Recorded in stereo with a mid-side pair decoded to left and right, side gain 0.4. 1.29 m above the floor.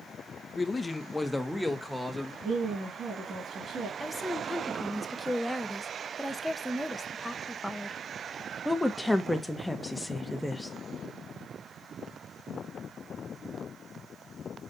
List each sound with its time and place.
0.6 s a man speaking: 30° left, 0.9 m; by 2.3 s straight ahead, 1.5 m
2.4 s a woman speaking: 65° right, 1.8 m
4.0 s a woman speaking: 5° left, 0.9 m
8.7 s a woman speaking: 10° left, 1.0 m